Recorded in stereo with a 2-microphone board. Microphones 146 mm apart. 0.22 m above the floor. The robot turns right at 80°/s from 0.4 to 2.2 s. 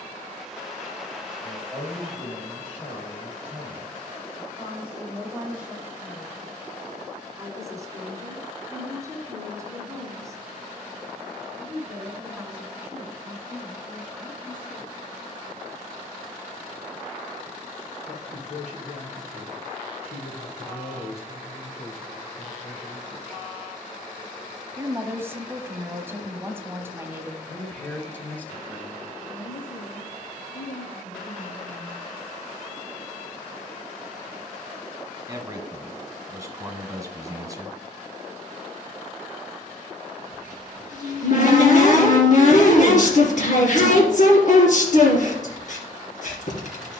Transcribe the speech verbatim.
only been shown pain. Honestly, nobody showed pain. I was a stranger, and you took me into your homes. You bear the house of truth within when I can see. But before she got into it, she would like to know always what the indication of the penetration. Your mother's simple funeral took me once more to my native and repaired to my stepmother. When you do, you know I live in your land. Everything, was Corner Busby's answer. Stifthalter. Heizung und Stift.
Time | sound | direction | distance
1.4 | a man speaking | 50° right | 4 m
4.4 | a woman speaking | 15° left (ahead or behind) | 5 m
7.4 | a woman speaking | 20° right (ahead or behind) | 2 m
11.6 | a woman speaking | 15° right (ahead or behind) | 2.5 m
18.1 | a man speaking | 45° left (ahead or behind) | 3 m
24.8 | a woman speaking | 15° right (ahead or behind) | 1.1 m
27.5 | a man speaking | 10° left (ahead or behind) | 2.5 m
29.3 | a woman speaking | 50° left (ahead or behind) | 3.5 m
35.3 | a man speaking | 25° right (ahead or behind) | 1.5 m
40.3 | a cupboard door | 60° left (ahead or behind) | 3.5 m